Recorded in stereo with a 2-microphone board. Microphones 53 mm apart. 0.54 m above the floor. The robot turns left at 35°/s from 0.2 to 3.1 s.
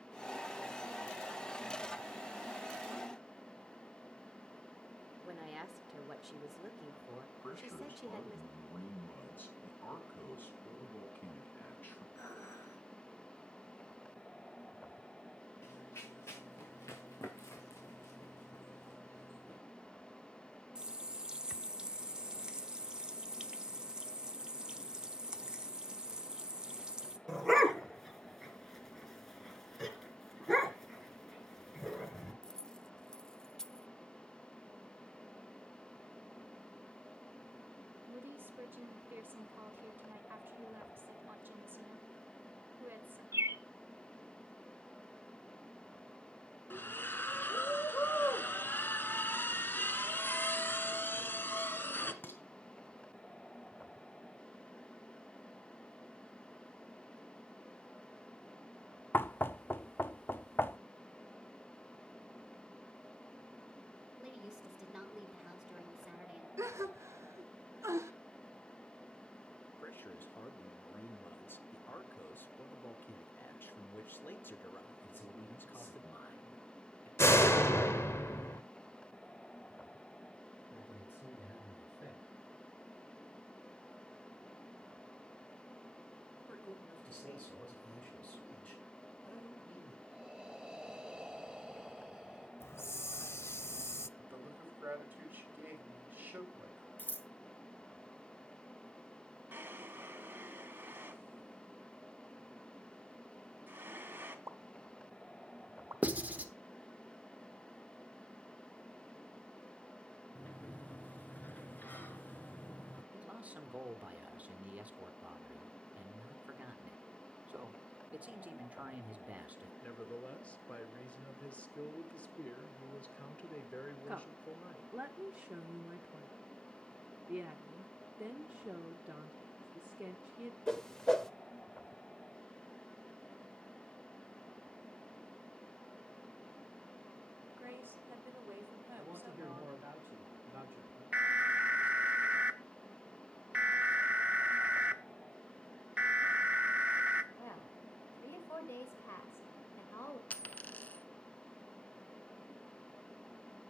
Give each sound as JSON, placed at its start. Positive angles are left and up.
{"t": 5.2, "sound": "a woman speaking", "side_deg": -5, "distance_m": 1.1}
{"t": 7.4, "sound": "a man speaking", "side_deg": 40, "distance_m": 4.5}
{"t": 12.2, "sound": "dishes clattering", "side_deg": 85, "distance_m": 4.5}
{"t": 15.6, "sound": "running footsteps", "side_deg": 55, "distance_m": 5.0}
{"t": 20.8, "sound": "a running tap", "side_deg": -20, "distance_m": 0.7}
{"t": 27.3, "sound": "a dog barking", "side_deg": 5, "distance_m": 3.0}
{"t": 32.4, "sound": "keys jangling", "side_deg": 10, "distance_m": 0.5}
{"t": 38.1, "sound": "a woman speaking", "side_deg": -40, "distance_m": 1.6}
{"t": 43.3, "sound": "a bird", "side_deg": -80, "distance_m": 0.7}
{"t": 46.7, "sound": "a splash", "side_deg": 45, "distance_m": 1.7}
{"t": 52.2, "sound": "dishes clattering", "side_deg": 45, "distance_m": 2.5}
{"t": 59.1, "sound": "knocking", "side_deg": 45, "distance_m": 0.6}
{"t": 64.2, "sound": "a woman speaking", "side_deg": -10, "distance_m": 1.6}
{"t": 66.6, "sound": "a gasp", "side_deg": -70, "distance_m": 1.3}
{"t": 69.8, "sound": "a man speaking", "side_deg": 45, "distance_m": 1.5}
{"t": 75.0, "sound": "a man speaking", "side_deg": 45, "distance_m": 6.5}
{"t": 77.2, "sound": "a door slam", "side_deg": 60, "distance_m": 1.7}
{"t": 80.7, "sound": "a man speaking", "side_deg": 40, "distance_m": 7.0}
{"t": 86.4, "sound": "a man speaking", "side_deg": 30, "distance_m": 7.0}
{"t": 90.0, "sound": "breathing", "side_deg": -15, "distance_m": 1.1}
{"t": 92.6, "sound": "a hiss", "side_deg": 60, "distance_m": 0.6}
{"t": 94.2, "sound": "a man speaking", "side_deg": -35, "distance_m": 3.5}
{"t": 97.0, "sound": "scissors", "side_deg": 40, "distance_m": 2.5}
{"t": 99.5, "sound": "a drawer", "side_deg": -40, "distance_m": 2.5}
{"t": 104.5, "sound": "a pop", "side_deg": -65, "distance_m": 1.4}
{"t": 106.0, "sound": "writing", "side_deg": -30, "distance_m": 1.5}
{"t": 110.3, "sound": "a sliding door", "side_deg": 40, "distance_m": 1.7}
{"t": 113.1, "sound": "a man speaking", "side_deg": -30, "distance_m": 1.4}
{"t": 119.8, "sound": "a man speaking", "side_deg": 25, "distance_m": 1.5}
{"t": 124.1, "sound": "a woman speaking", "side_deg": -20, "distance_m": 1.0}
{"t": 130.7, "sound": "a whoosh", "side_deg": 15, "distance_m": 0.9}
{"t": 137.6, "sound": "a woman speaking", "side_deg": -45, "distance_m": 1.7}
{"t": 139.0, "sound": "a man speaking", "side_deg": -45, "distance_m": 1.6}
{"t": 141.1, "sound": "an alarm", "side_deg": -25, "distance_m": 1.1}
{"t": 147.3, "sound": "a woman speaking", "side_deg": 55, "distance_m": 1.8}
{"t": 150.3, "sound": "a dropped coin", "side_deg": 30, "distance_m": 0.9}